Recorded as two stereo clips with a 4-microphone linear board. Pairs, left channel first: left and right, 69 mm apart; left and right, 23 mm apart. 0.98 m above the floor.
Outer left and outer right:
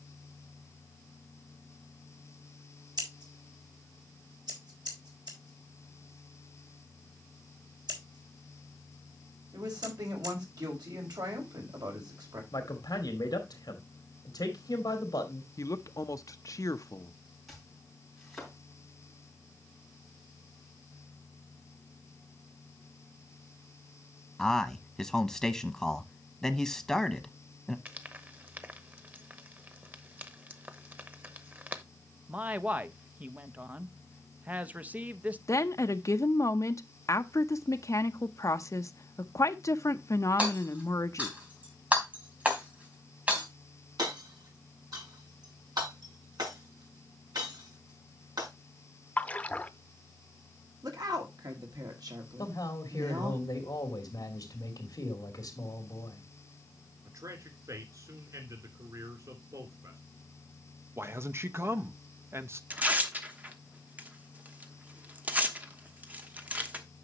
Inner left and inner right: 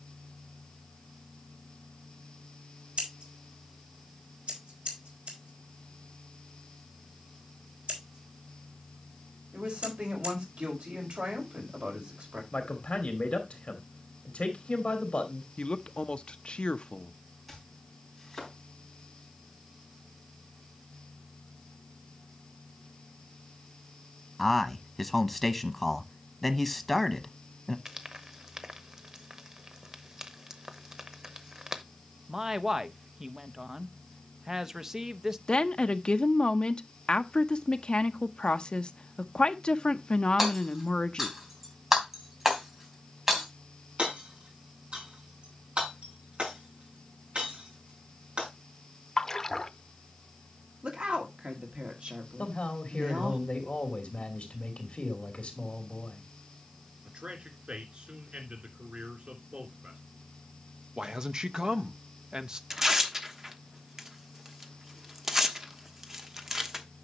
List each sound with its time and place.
3.0 s scissors: 80° right, 3.5 m
9.5 s a woman speaking: 75° right (ahead or behind), 4.5 m
12.5 s a man speaking: 70° left (ahead or behind), 2.5 m
15.6 s a man speaking: 55° left (ahead or behind), 0.7 m
17.5 s chopping: centre (ahead or behind), 5 m
24.4 s a man speaking: 5° left (ahead or behind), 0.8 m
27.9 s frying: 25° right (ahead or behind), 0.9 m
32.3 s a man speaking: 20° right (ahead or behind), 0.6 m
35.5 s a woman speaking: 50° left (ahead or behind), 0.7 m
40.4 s hammering: 20° right (ahead or behind), 3.5 m
44.0 s hammering: 75° right (ahead or behind), 7 m
49.2 s a splash: 20° left (ahead or behind), 0.5 m
50.8 s a woman speaking: 65° right (ahead or behind), 2 m
52.4 s a man speaking: 65° left (ahead or behind), 3 m
57.0 s a man speaking: 60° right (ahead or behind), 3 m
61.0 s a man speaking: 35° right (ahead or behind), 0.8 m
62.7 s tearing paper: 25° right (ahead or behind), 1.1 m